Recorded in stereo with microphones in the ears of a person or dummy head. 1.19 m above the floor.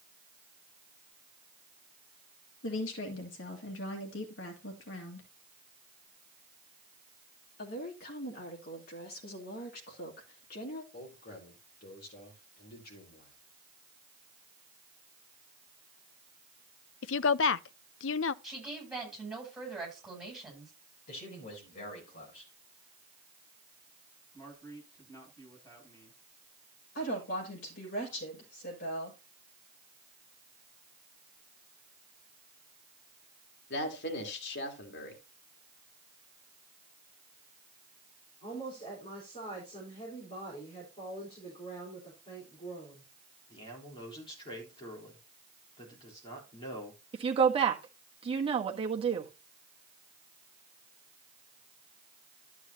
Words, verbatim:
Levine straightened himself and, drawing a deep breath, looked round. A very common article of dress was a large cloak, generally... Old Gremlin dozed off into dreamland. If you go back, do you know... She gave vent to no further exclamations. The shooting was very close. Marguerite could not be without me. I don't want him to be wretched, said Belle. That finished Shaphambury. Almost at my side, some heavy body had fallen to the ground with a faint groan. The animal knows its trade thoroughly, but it does not know... If you go back, do you know what they will do?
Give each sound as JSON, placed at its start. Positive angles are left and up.
{"t": 2.6, "sound": "a woman speaking", "side_deg": 75, "distance_m": 2.0}
{"t": 7.6, "sound": "a woman speaking", "side_deg": 60, "distance_m": 3.0}
{"t": 10.9, "sound": "a man speaking", "side_deg": 60, "distance_m": 3.5}
{"t": 17.0, "sound": "a woman speaking", "side_deg": 80, "distance_m": 0.5}
{"t": 18.4, "sound": "a woman speaking", "side_deg": 0, "distance_m": 8.5}
{"t": 21.1, "sound": "a man speaking", "side_deg": 55, "distance_m": 4.5}
{"t": 24.3, "sound": "a man speaking", "side_deg": 20, "distance_m": 9.0}
{"t": 26.9, "sound": "a woman speaking", "side_deg": 65, "distance_m": 6.0}
{"t": 33.7, "sound": "a man speaking", "side_deg": 70, "distance_m": 2.0}
{"t": 38.4, "sound": "a woman speaking", "side_deg": 40, "distance_m": 4.5}
{"t": 43.5, "sound": "a man speaking", "side_deg": 30, "distance_m": 4.0}
{"t": 47.1, "sound": "a woman speaking", "side_deg": -30, "distance_m": 1.5}